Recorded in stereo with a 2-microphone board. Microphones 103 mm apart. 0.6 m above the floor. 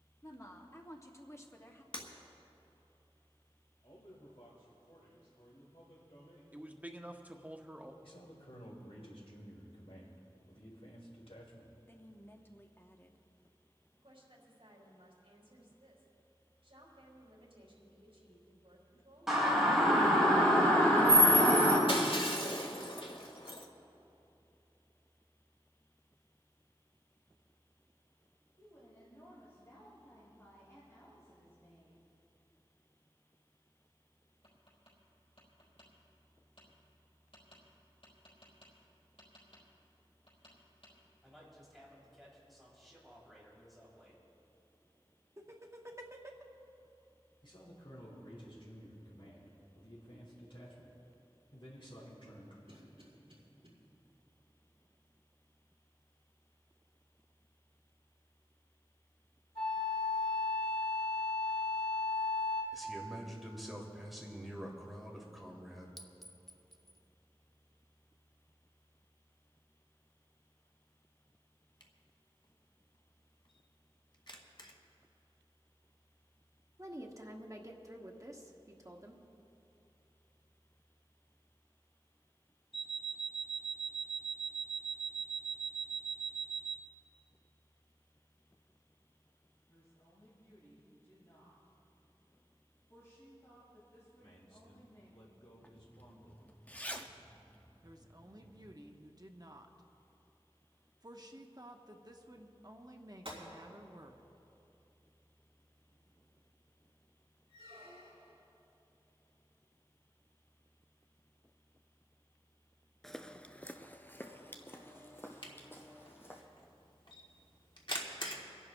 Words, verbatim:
Mama, I want you to wish for their happiness. All LibriVox recordings are in the public domain. It was big enough to hold her all. He saw the Colonel Regis Junior in command of the advanced detachment. Then he mentally added. Question that society must answer is this. Shall family limitation be achieved in birth control? You win an enormous Valentine pie and Allison's name. I might just happen to catch some ship operator who is up late. He saw the Colonel Regis Junior in command of the advanced detachment, and then he saw him turn. As he imagined himself passing near a crowd of comrades, plenty of time when I get through with this, he told them. There's only beauty who did not. For she thought that this would only make let go his bundle. There's only beauty who did not. For she thought that this would only make the matter work.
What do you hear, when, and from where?
0.2 s a woman speaking: 30° left (ahead or behind), 1.3 m; by 1.8 s 25° left (ahead or behind), 0.9 m
1.9 s breaking glass: 55° left (ahead or behind), 1.7 m
3.8 s a man speaking: 55° left (ahead or behind), 2.5 m
6.5 s a man speaking: 15° right (ahead or behind), 0.9 m
8.0 s a man speaking: 70° left (ahead or behind), 2.5 m
11.9 s a woman speaking: 20° left (ahead or behind), 0.8 m
13.9 s a woman speaking: 65° right (ahead or behind), 3.5 m
19.3 s a siren: centre (ahead or behind), 3 m; by 21.8 s 20° left (ahead or behind), 3.5 m
21.9 s breaking glass: 55° left (ahead or behind), 1.2 m
28.6 s a woman speaking: 30° left (ahead or behind), 3 m
34.4 s tapping: 60° left (ahead or behind), 4.5 m
41.2 s a man speaking: centre (ahead or behind), 4 m
45.4 s laughter: 30° right (ahead or behind), 0.7 m
47.4 s a man speaking: 55° left (ahead or behind), 5 m
52.7 s a cough: 60° right (ahead or behind), 4.5 m
59.5 s a flute: 75° left (ahead or behind), 4 m
62.7 s a man speaking: centre (ahead or behind), 2.5 m
66.0 s a clink: centre (ahead or behind), 0.6 m
71.8 s a camera shutter: 50° left (ahead or behind), 1.3 m
76.8 s a woman speaking: 35° right (ahead or behind), 1.1 m
82.7 s an alarm clock: centre (ahead or behind), 0.6 m
89.7 s a woman speaking: 30° left (ahead or behind), 3 m
94.2 s a man speaking: 60° left (ahead or behind), 2.5 m
95.6 s a zipper: 15° left (ahead or behind), 0.7 m
97.8 s a woman speaking: 40° right (ahead or behind), 0.8 m
103.2 s a gunshot: 60° right (ahead or behind), 3.5 m
107.5 s a squeak: 70° right (ahead or behind), 4 m
113.0 s footsteps: centre (ahead or behind), 0.5 m; by 116.4 s 25° left (ahead or behind), 2.0 m
115.4 s a camera shutter: 50° left (ahead or behind), 1.6 m